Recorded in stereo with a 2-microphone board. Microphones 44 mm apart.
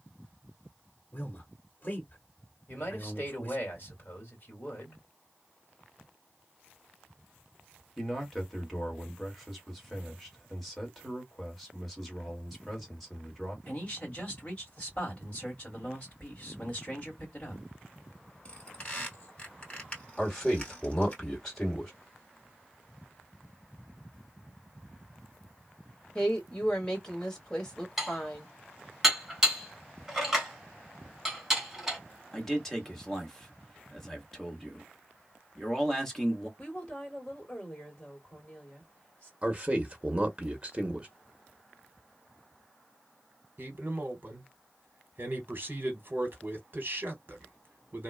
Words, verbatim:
Wilma, leap. You might have stayed away, I suppose, if you would. He knocked at their door when breakfast was finished and sent to request Missus Rollins' presence in the drop. Anish had just reached the spot in search of the lost piece when the stranger picked it up. Our faith will not be extinguished. Hey, you are making this place look fine. I did take his life, as I've told you. You're all asking wh- We will dine a little earlier, though, Cornelia. Our faith will not be extinguished. Keeping them open, and he proceeded forthwith to shut them.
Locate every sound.
1.1 s a man speaking: 40° left (ahead or behind), 0.9 m
2.7 s a man speaking: 45° left (ahead or behind), 1.9 m
8.0 s a man speaking: centre (ahead or behind), 1.6 m
13.7 s a man speaking: 30° left (ahead or behind), 2 m
18.4 s a squeak: 25° left (ahead or behind), 1.8 m
20.2 s a man speaking: 10° left (ahead or behind), 1.8 m
26.1 s a woman speaking: 20° left (ahead or behind), 1.8 m
28.0 s dishes clattering: 5° right (ahead or behind), 1.4 m
32.3 s a man speaking: 10° left (ahead or behind), 1.1 m
36.6 s a woman speaking: 30° left (ahead or behind), 2 m
39.4 s a man speaking: 20° right (ahead or behind), 0.7 m
43.6 s a man speaking: 45° right (ahead or behind), 1.2 m